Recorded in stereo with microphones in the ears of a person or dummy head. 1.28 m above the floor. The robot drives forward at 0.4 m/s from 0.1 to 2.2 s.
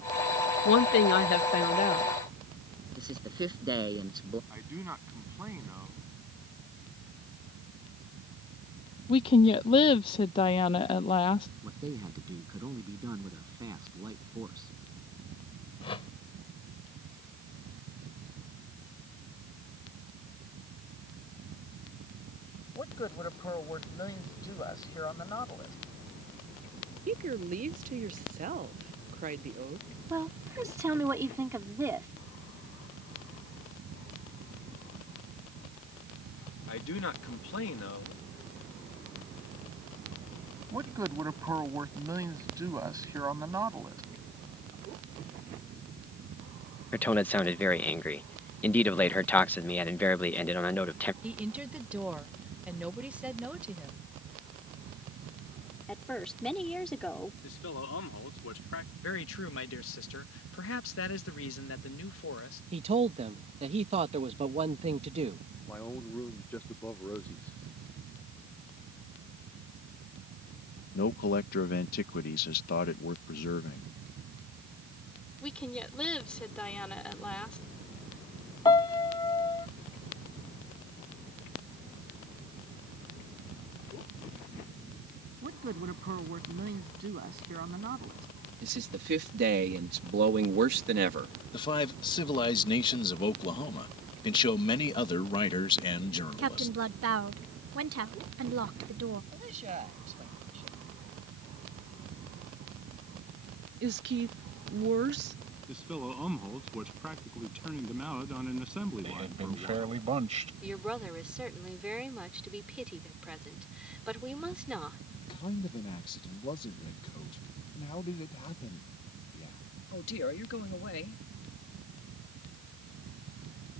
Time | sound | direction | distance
0.7 | a woman speaking | 75° left (ahead or behind) | ?
3.0 | a man speaking | 20° right (ahead or behind) | ?
4.5 | a man speaking | 10° right (ahead or behind) | ?
9.1 | a woman speaking | 30° left (ahead or behind) | ?
11.6 | a man speaking | 15° right (ahead or behind) | ?
15.8 | a whoosh | 30° left (ahead or behind) | ?
22.8 | a man speaking | 20° left (ahead or behind) | ?
27.1 | a woman speaking | 40° right (ahead or behind) | ?
30.1 | a woman speaking | 10° right (ahead or behind) | ?
36.7 | a man speaking | 80° left | ?
40.7 | a man speaking | 15° right (ahead or behind) | ?
46.9 | a man speaking | 15° left (ahead or behind) | ?
51.2 | a woman speaking | 10° right (ahead or behind) | ?
55.9 | a woman speaking | 5° left (ahead or behind) | ?
57.4 | a man speaking | 90° left | ?
59.0 | a man speaking | 75° left (ahead or behind) | ?
62.7 | a man speaking | 40° right (ahead or behind) | ?
65.7 | a man speaking | 15° left (ahead or behind) | ?
70.9 | a man speaking | 60° left (ahead or behind) | ?
75.4 | a woman speaking | 5° left (ahead or behind) | ?
78.7 | a piano | 20° left (ahead or behind) | ?
85.4 | a man speaking | 55° right (ahead or behind) | ?
88.6 | a man speaking | 65° right (ahead or behind) | ?
91.5 | a man speaking | 25° left (ahead or behind) | ?
96.4 | a woman speaking | 70° right (ahead or behind) | ?
99.3 | a man speaking | 45° right (ahead or behind) | ?
103.8 | a woman speaking | 50° right (ahead or behind) | ?
105.7 | a man speaking | 5° right (ahead or behind) | ?
109.0 | a man speaking | 30° right (ahead or behind) | ?
110.6 | a woman speaking | 5° right (ahead or behind) | ?
115.1 | a man speaking | 30° left (ahead or behind) | ?
119.9 | a man speaking | 70° left (ahead or behind) | ?